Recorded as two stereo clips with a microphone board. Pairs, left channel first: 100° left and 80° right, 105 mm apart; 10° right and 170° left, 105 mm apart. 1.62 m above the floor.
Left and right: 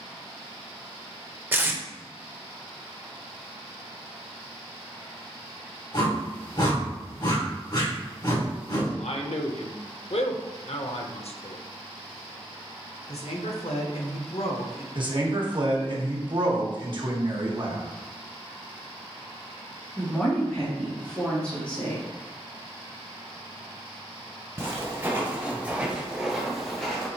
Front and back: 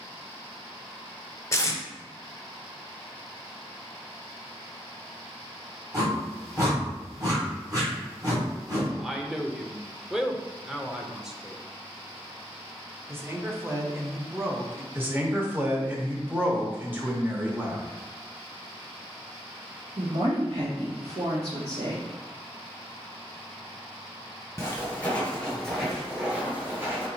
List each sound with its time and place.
1.5 s tape being pulled: 30° right, 0.6 m
5.9 s a whoosh: 125° left, 2 m
9.0 s a man speaking: 85° left, 0.6 m
13.1 s a man speaking: 105° left, 0.8 m
14.9 s a man speaking: 115° right, 1.1 m
20.0 s a woman speaking: 175° left, 2.0 m
24.6 s footsteps: 55° right, 1.8 m; by 27.1 s straight behind, 1.7 m